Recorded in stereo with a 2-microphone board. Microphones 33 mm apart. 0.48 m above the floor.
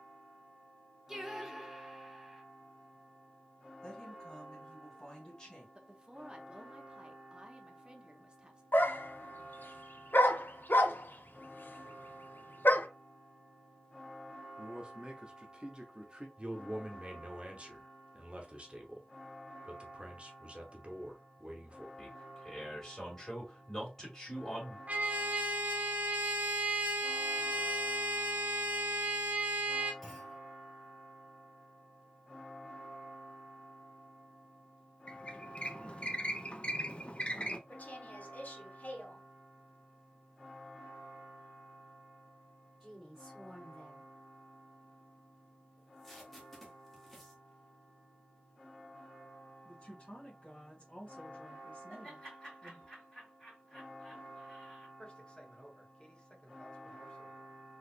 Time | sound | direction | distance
1.1 | singing | 10° right (ahead or behind) | 0.8 m
3.8 | a woman speaking | 20° left (ahead or behind) | 3 m
5.8 | a woman speaking | 25° right (ahead or behind) | 0.8 m
8.7 | a dog barking | 75° left (ahead or behind) | 0.6 m
14.6 | a man speaking | 25° right (ahead or behind) | 0.7 m
16.4 | a man speaking | 35° right (ahead or behind) | 0.9 m
22.0 | a man speaking | 10° left (ahead or behind) | 2.5 m
24.9 | a trumpet | 45° right (ahead or behind) | 0.6 m
30.0 | a clunk | 5° right (ahead or behind) | 2.5 m
35.1 | a squeak | 35° left (ahead or behind) | 0.5 m
37.7 | a woman speaking | 55° left (ahead or behind) | 1.6 m
42.8 | a woman speaking | 5° right (ahead or behind) | 2.5 m
45.8 | tape being pulled | 10° left (ahead or behind) | 1.4 m
49.6 | a woman speaking | 30° left (ahead or behind) | 1.6 m
51.9 | laughter | 15° left (ahead or behind) | 2.5 m
55.0 | a man speaking | 30° left (ahead or behind) | 1.2 m